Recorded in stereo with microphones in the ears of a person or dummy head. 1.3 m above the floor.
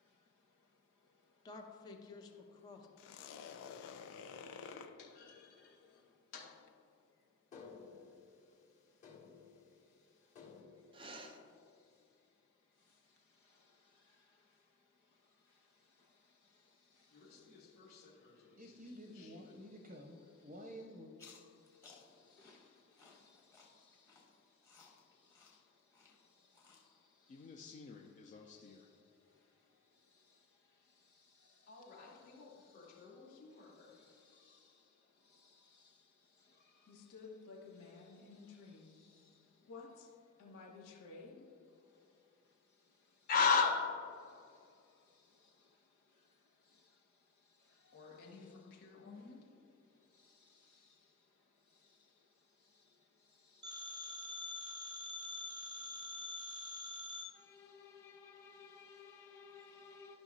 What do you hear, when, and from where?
1.4 s a man speaking: 15° left (ahead or behind), 0.7 m
3.0 s a zipper: 70° left (ahead or behind), 0.7 m
5.0 s a clunk: 85° left, 2.5 m
7.5 s tapping: 35° left (ahead or behind), 1.7 m
10.9 s breathing: 25° right (ahead or behind), 0.6 m
17.1 s a man speaking: 55° left (ahead or behind), 3 m
18.6 s a man speaking: 40° right (ahead or behind), 0.7 m
21.2 s chewing: 15° left (ahead or behind), 1.3 m
27.3 s a man speaking: 35° left (ahead or behind), 0.5 m
31.7 s a woman speaking: 55° left (ahead or behind), 3 m
36.9 s a woman speaking: 85° left, 2.5 m
43.3 s a scream: 40° left (ahead or behind), 1.0 m
47.9 s a woman speaking: 55° left (ahead or behind), 1.7 m
53.6 s a phone ringing: 25° right (ahead or behind), 1.3 m
57.3 s a violin: 20° left (ahead or behind), 0.8 m